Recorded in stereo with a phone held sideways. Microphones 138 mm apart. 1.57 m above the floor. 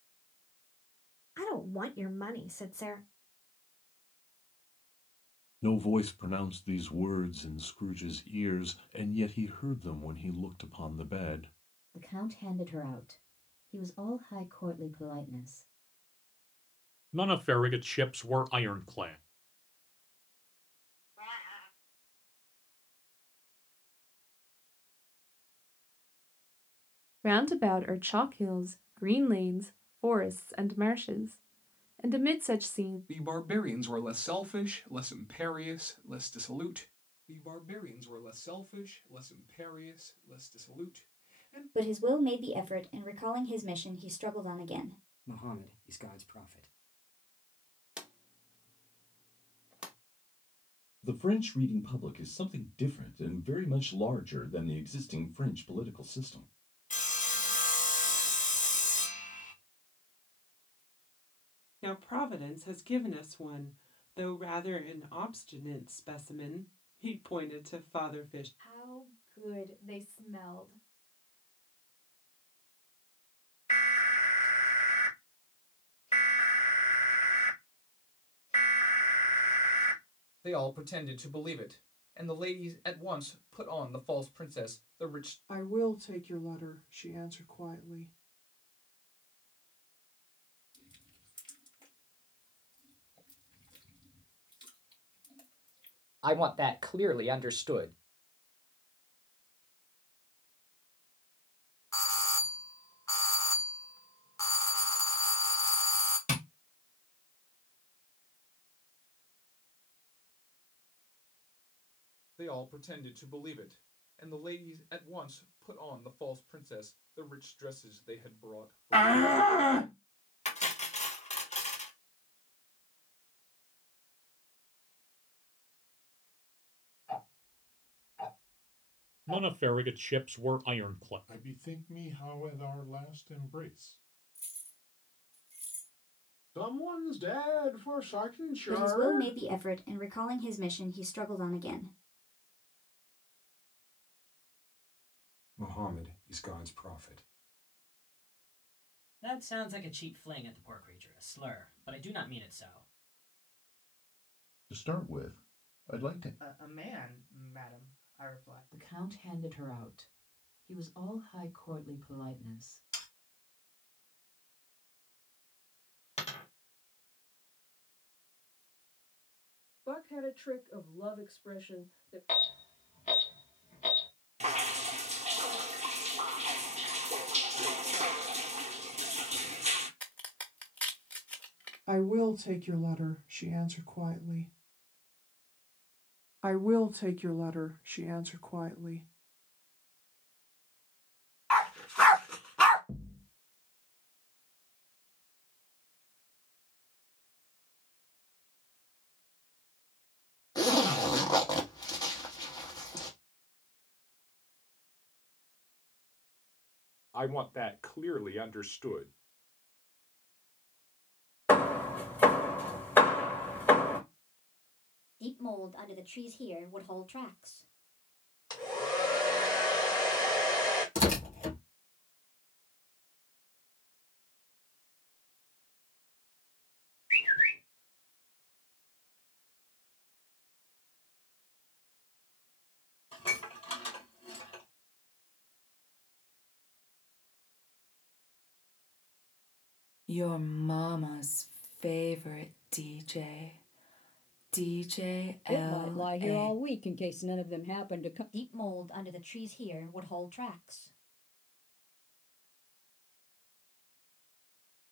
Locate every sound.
1.4 s a woman speaking: 20° left (ahead or behind), 1.1 m
5.6 s a man speaking: 45° left (ahead or behind), 0.6 m
11.9 s a woman speaking: 20° left (ahead or behind), 2.5 m
17.1 s a man speaking: centre (ahead or behind), 0.6 m
21.2 s a cat meowing: 45° left (ahead or behind), 1.4 m
27.2 s a woman speaking: 15° right (ahead or behind), 0.6 m
33.1 s a man speaking: 10° right (ahead or behind), 0.9 m
37.3 s a man speaking: 70° left (ahead or behind), 1.5 m
41.8 s a woman speaking: 55° right (ahead or behind), 0.8 m
45.3 s a man speaking: 75° left (ahead or behind), 0.9 m
48.0 s a drawer: 5° right (ahead or behind), 0.9 m
51.0 s a man speaking: 55° left (ahead or behind), 1.0 m
56.9 s sawing: 65° left (ahead or behind), 0.8 m
61.8 s a woman speaking: 40° left (ahead or behind), 1.3 m
68.6 s a woman speaking: 55° left (ahead or behind), 2.5 m
73.7 s an alarm: 50° left (ahead or behind), 2.5 m
80.4 s a man speaking: 30° left (ahead or behind), 2.0 m
85.5 s a woman speaking: 50° left (ahead or behind), 2.0 m
90.7 s crushing: 30° left (ahead or behind), 2.5 m
96.2 s a man speaking: 30° right (ahead or behind), 0.7 m
101.9 s a doorbell: 25° left (ahead or behind), 1.0 m
106.3 s tapping: 60° left (ahead or behind), 1.7 m
112.4 s a man speaking: 25° left (ahead or behind), 1.3 m
118.9 s a shout: 45° left (ahead or behind), 1.7 m
120.5 s cutlery clinking: 55° left (ahead or behind), 1.0 m
127.1 s ticking: 20° left (ahead or behind), 1.9 m
129.3 s a man speaking: 60° right (ahead or behind), 0.5 m
131.3 s a man speaking: 70° left (ahead or behind), 1.6 m
134.3 s keys jangling: 45° right (ahead or behind), 0.8 m
136.6 s a man speaking: 40° left (ahead or behind), 1.7 m
138.7 s a woman speaking: 25° left (ahead or behind), 2.5 m
145.6 s a man speaking: 35° left (ahead or behind), 2 m
149.2 s a man speaking: 50° left (ahead or behind), 2.5 m
154.7 s a man speaking: 45° left (ahead or behind), 0.9 m
156.4 s a man speaking: 55° left (ahead or behind), 2.5 m
158.7 s a woman speaking: 35° left (ahead or behind), 2.5 m
162.9 s sawing: 25° left (ahead or behind), 3 m
166.2 s a dropped coin: 50° left (ahead or behind), 2 m
169.9 s a woman speaking: 35° left (ahead or behind), 1.8 m
172.3 s an alarm: 60° left (ahead or behind), 2 m
174.4 s dripping: 55° right (ahead or behind), 0.7 m
180.0 s a crack: 10° left (ahead or behind), 1.1 m
181.9 s a woman speaking: 75° right (ahead or behind), 0.8 m
186.4 s a woman speaking: 15° right (ahead or behind), 0.6 m
191.5 s a dog barking: 5° left (ahead or behind), 1.6 m
192.9 s a thud: 25° right (ahead or behind), 1.0 m
200.6 s a zipper: 30° left (ahead or behind), 1.1 m
207.1 s a man speaking: 20° left (ahead or behind), 0.8 m
211.5 s hammering: 15° left (ahead or behind), 1.3 m
215.2 s a woman speaking: 45° left (ahead or behind), 1.2 m
218.5 s a hair dryer: 30° left (ahead or behind), 1.7 m
220.9 s tearing paper: 60° left (ahead or behind), 1.9 m
227.1 s a bird: 40° left (ahead or behind), 1.8 m
233.1 s dishes clattering: 40° left (ahead or behind), 2.5 m
240.1 s a woman speaking: 45° left (ahead or behind), 0.9 m
245.5 s a woman speaking: 55° left (ahead or behind), 0.6 m
248.3 s a woman speaking: 60° left (ahead or behind), 1.0 m